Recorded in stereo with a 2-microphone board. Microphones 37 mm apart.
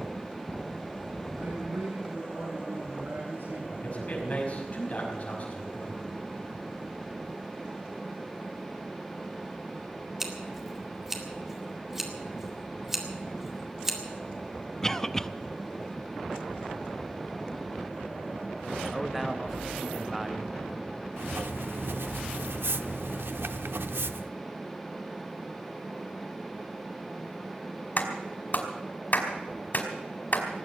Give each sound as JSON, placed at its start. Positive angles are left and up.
{"t": 1.4, "sound": "a man speaking", "side_deg": -80, "distance_m": 10.0}
{"t": 3.7, "sound": "a man speaking", "side_deg": 45, "distance_m": 5.5}
{"t": 10.2, "sound": "scissors", "side_deg": -10, "distance_m": 2.0}
{"t": 14.8, "sound": "a cough", "side_deg": 10, "distance_m": 0.6}
{"t": 18.9, "sound": "a man speaking", "side_deg": -5, "distance_m": 1.2}
{"t": 21.2, "sound": "writing", "side_deg": -75, "distance_m": 0.6}
{"t": 28.0, "sound": "a clap", "side_deg": 50, "distance_m": 2.5}